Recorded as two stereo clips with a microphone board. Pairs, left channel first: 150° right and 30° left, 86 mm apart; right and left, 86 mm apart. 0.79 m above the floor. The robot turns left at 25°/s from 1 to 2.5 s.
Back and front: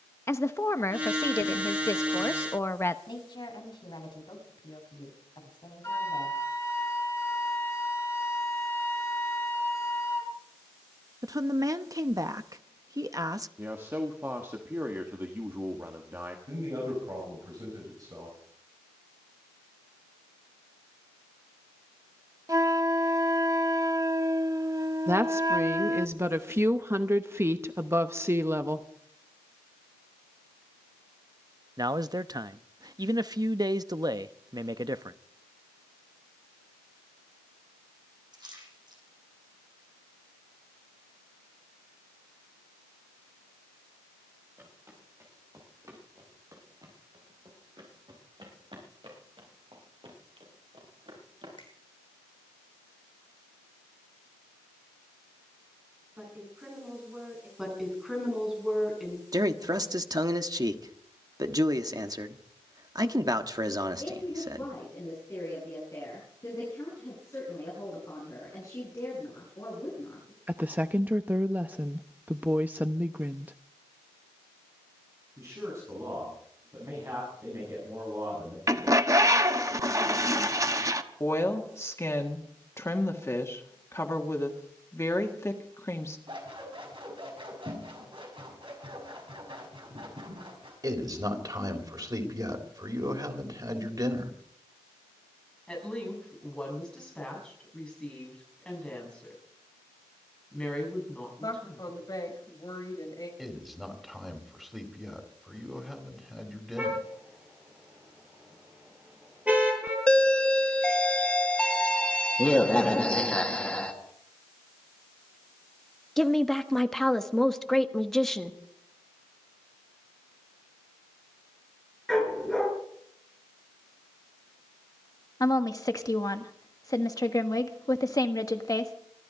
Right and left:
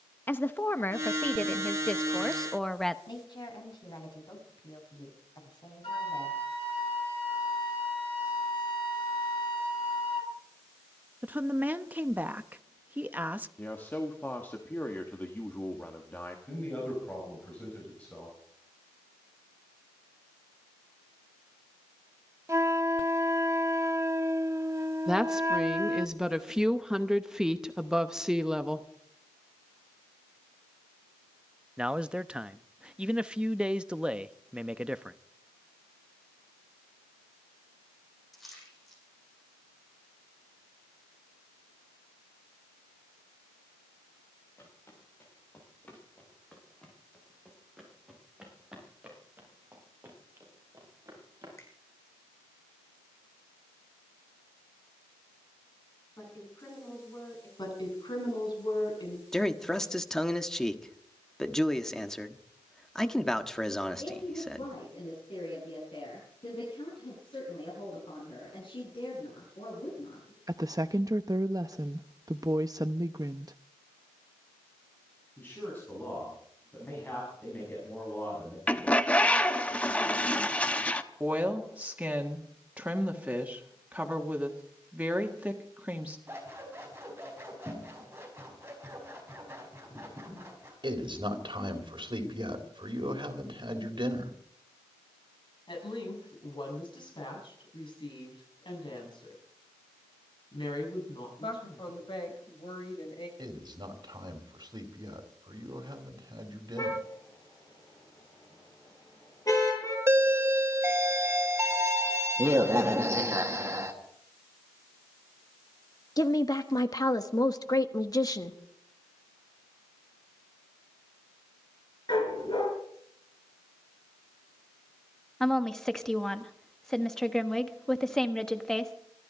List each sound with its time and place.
0.3 s a woman speaking: 135° right, 0.7 m; by 3.0 s 170° right, 0.7 m
3.1 s a woman speaking: 120° right, 5.5 m
5.8 s a flute: 90° right, 7 m
11.2 s a woman speaking: 30° left, 0.8 m
13.6 s a man speaking: 25° right, 1.6 m
16.5 s a man speaking: 15° right, 5.5 m
22.5 s a flute: 50° left, 0.6 m
25.1 s a woman speaking: 15° left, 0.8 m
31.8 s a man speaking: 15° left, 0.6 m
38.3 s a splash: straight ahead, 8.5 m
44.6 s footsteps: 35° right, 8 m; by 51.5 s 35° left, 9.5 m
51.6 s a finger snap: 145° right, 8 m
56.2 s a woman speaking: 35° right, 8.5 m
57.6 s a woman speaking: 55° right, 8 m
59.3 s a man speaking: 5° right, 1.3 m
64.0 s a woman speaking: 95° right, 7.5 m
70.5 s a woman speaking: 90° left, 0.6 m
75.4 s a man speaking: 20° right, 7.5 m
78.7 s a bird: 15° right, 0.9 m
81.2 s a woman speaking: 160° left, 1.7 m
86.3 s scissors: 30° left, 5.5 m
90.8 s a man speaking: 70° left, 3.5 m
95.7 s a woman speaking: 70° right, 7.5 m
101.4 s a woman speaking: 110° right, 5 m
103.4 s a man speaking: 120° left, 2.5 m
106.8 s a car horn: 40° right, 10 m
110.1 s a doorbell: 140° left, 1.6 m
116.2 s a woman speaking: 65° right, 1.2 m
122.1 s a dog barking: 65° right, 5 m
125.4 s a woman speaking: 175° right, 1.3 m